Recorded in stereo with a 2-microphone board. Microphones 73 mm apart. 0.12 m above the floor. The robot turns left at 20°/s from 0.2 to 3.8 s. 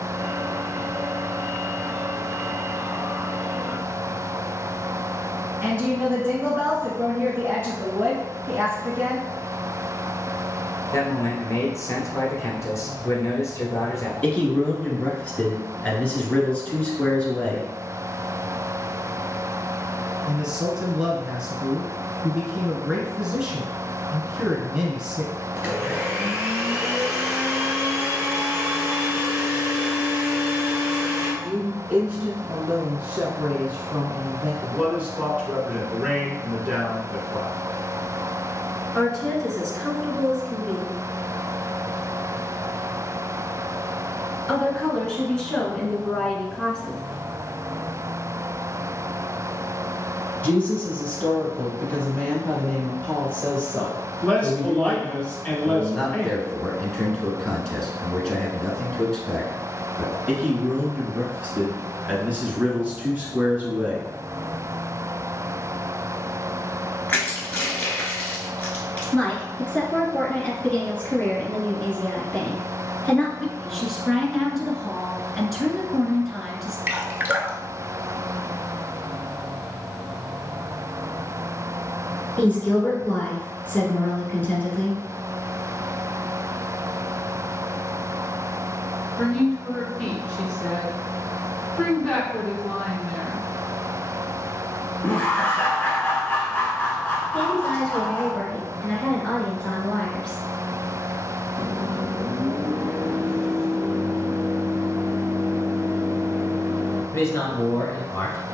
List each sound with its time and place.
5.6 s a woman speaking: 30° right (ahead or behind), 1.2 m
10.9 s a man speaking: 45° left (ahead or behind), 1.6 m
14.2 s a man speaking: 15° left (ahead or behind), 1.3 m
20.3 s a man speaking: 10° right (ahead or behind), 1.5 m
25.6 s a blender: 30° right (ahead or behind), 1.5 m
31.4 s a woman speaking: 25° right (ahead or behind), 1.1 m
34.6 s a man speaking: 20° right (ahead or behind), 1.3 m
38.9 s a woman speaking: 5° left (ahead or behind), 1.3 m
44.5 s a woman speaking: 10° left (ahead or behind), 1.1 m
50.4 s a woman speaking: 20° left (ahead or behind), 1.5 m
54.2 s a man speaking: 20° left (ahead or behind), 1.7 m
55.6 s a man speaking: 5° left (ahead or behind), 1.1 m
60.3 s a man speaking: 25° right (ahead or behind), 1.3 m
67.1 s crushing: 25° left (ahead or behind), 1.5 m
69.1 s a woman speaking: 20° left (ahead or behind), 1.5 m
73.3 s a woman speaking: 5° right (ahead or behind), 1.2 m
76.9 s dripping: 30° right (ahead or behind), 0.6 m
82.4 s a woman speaking: 25° left (ahead or behind), 1.5 m
89.2 s a woman speaking: 15° left (ahead or behind), 1.3 m
95.0 s laughter: 20° left (ahead or behind), 1.1 m
97.3 s a woman speaking: 10° left (ahead or behind), 1.8 m
101.6 s a microwave: 35° right (ahead or behind), 1.2 m
107.1 s a man speaking: 40° left (ahead or behind), 1.4 m